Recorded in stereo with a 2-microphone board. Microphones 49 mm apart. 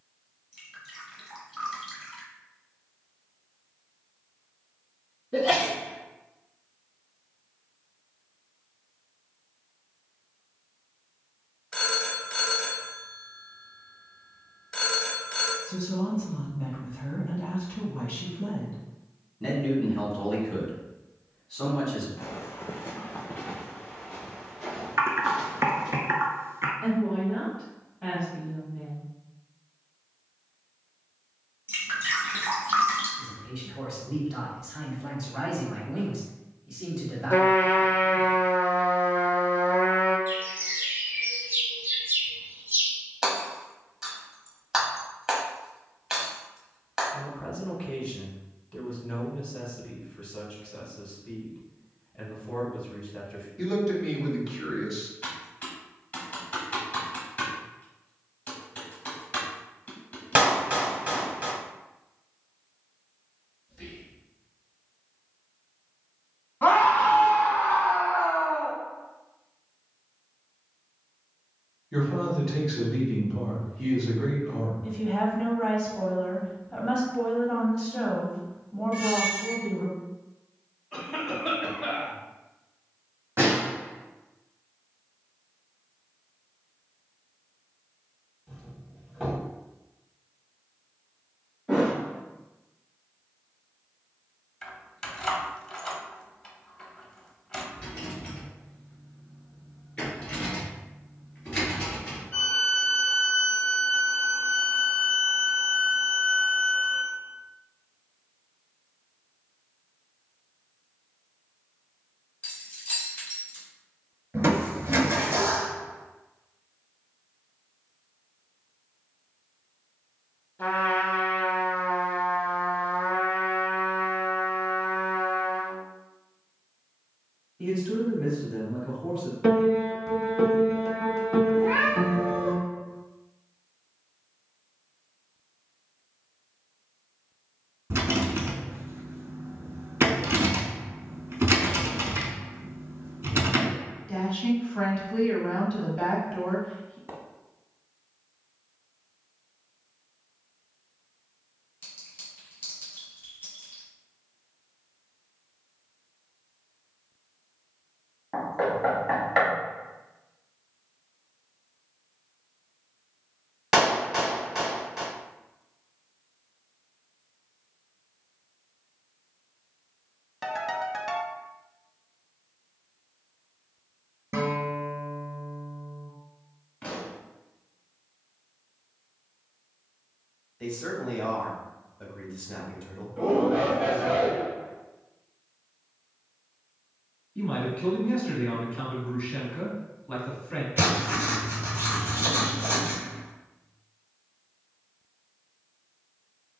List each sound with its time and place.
0.5 s dripping: 10° right (ahead or behind), 1.4 m
5.3 s a sneeze: 10° left (ahead or behind), 1.9 m
11.7 s a phone ringing: 15° left (ahead or behind), 0.6 m
15.6 s a woman speaking: 25° left (ahead or behind), 1.9 m
19.4 s a man speaking: 10° left (ahead or behind), 1.6 m
22.2 s footsteps: 70° left (ahead or behind), 0.6 m; by 26.0 s 5° left (ahead or behind), 2.5 m
25.0 s typing on a keyboard: 85° right, 0.6 m
26.8 s a woman speaking: 10° left (ahead or behind), 1.6 m
31.7 s dripping: 50° right (ahead or behind), 1.2 m
33.2 s a man speaking: 15° right (ahead or behind), 1.4 m
37.3 s a trumpet: 50° left (ahead or behind), 0.7 m
40.3 s a bird: 55° right (ahead or behind), 0.8 m
43.2 s hammering: 10° right (ahead or behind), 0.9 m
47.1 s a man speaking: 20° left (ahead or behind), 1.4 m
53.6 s a man speaking: centre (ahead or behind), 0.9 m
55.2 s typing on a keyboard: 30° left (ahead or behind), 1.1 m
60.4 s a clap: 30° right (ahead or behind), 1.3 m
63.7 s whispering: 15° left (ahead or behind), 1.8 m
66.6 s a scream: 40° left (ahead or behind), 1.5 m
71.9 s a man speaking: centre (ahead or behind), 1.7 m
74.8 s a woman speaking: 10° left (ahead or behind), 1.0 m
78.9 s a squeak: 20° right (ahead or behind), 0.6 m
80.9 s a cough: centre (ahead or behind), 1.6 m
83.4 s a snare drum: 55° right (ahead or behind), 1.8 m
88.5 s a doorbell: centre (ahead or behind), 1.6 m
91.7 s a thud: centre (ahead or behind), 1.6 m
94.6 s keys jangling: 15° left (ahead or behind), 0.6 m
97.8 s a rattle: 20° left (ahead or behind), 1.7 m
102.3 s a violin: 35° left (ahead or behind), 1.7 m
112.4 s keys jangling: 30° left (ahead or behind), 1.5 m
114.3 s crushing: 65° right (ahead or behind), 0.7 m
120.6 s a trumpet: 40° left (ahead or behind), 0.6 m
127.6 s a man speaking: 20° right (ahead or behind), 1.1 m
129.4 s a piano: centre (ahead or behind), 1.1 m
131.6 s a cat meowing: 45° right (ahead or behind), 1.0 m
137.9 s a rattle: 70° right (ahead or behind), 0.5 m
144.1 s a woman speaking: 25° left (ahead or behind), 1.1 m
147.1 s a splash: 55° right (ahead or behind), 0.6 m
151.8 s a clink: 40° left (ahead or behind), 1.8 m
158.3 s knocking: centre (ahead or behind), 1.3 m
163.7 s a clap: 10° right (ahead or behind), 1.1 m
170.4 s a ringtone: 5° right (ahead or behind), 0.6 m
174.3 s a guitar: 80° right, 0.7 m
176.8 s a pop: 25° left (ahead or behind), 1.1 m
180.6 s a man speaking: 20° left (ahead or behind), 0.9 m
183.2 s a shout: 15° right (ahead or behind), 1.3 m
187.3 s a man speaking: 20° left (ahead or behind), 1.1 m
190.8 s writing: 55° right (ahead or behind), 1.6 m